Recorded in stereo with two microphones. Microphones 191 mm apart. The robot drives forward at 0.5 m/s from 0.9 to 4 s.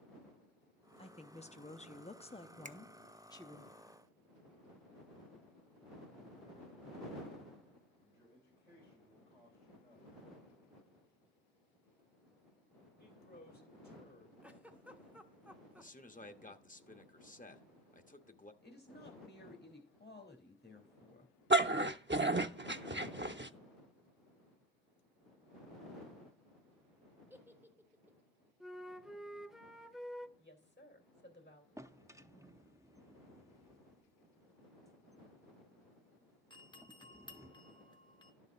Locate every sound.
1.0 s a woman speaking: 30° left (ahead or behind), 0.7 m; by 3.6 s 20° left (ahead or behind), 1.1 m
2.6 s a finger snap: 40° right (ahead or behind), 0.7 m; by 2.8 s 35° right (ahead or behind), 0.8 m
8.0 s a man speaking: 15° left (ahead or behind), 4.5 m
13.0 s a man speaking: 55° left (ahead or behind), 3 m
14.4 s a giggle: 5° right (ahead or behind), 0.8 m
15.8 s a man speaking: 45° left (ahead or behind), 0.8 m
18.6 s a woman speaking: 60° left (ahead or behind), 1.4 m
21.5 s a dog barking: 70° right (ahead or behind), 0.6 m
27.3 s a giggle: 10° right (ahead or behind), 1.1 m
28.6 s a flute: centre (ahead or behind), 0.5 m
30.4 s a woman speaking: 65° left (ahead or behind), 3 m
31.8 s a drawer: 15° right (ahead or behind), 0.6 m
36.5 s a doorbell: 25° left (ahead or behind), 0.9 m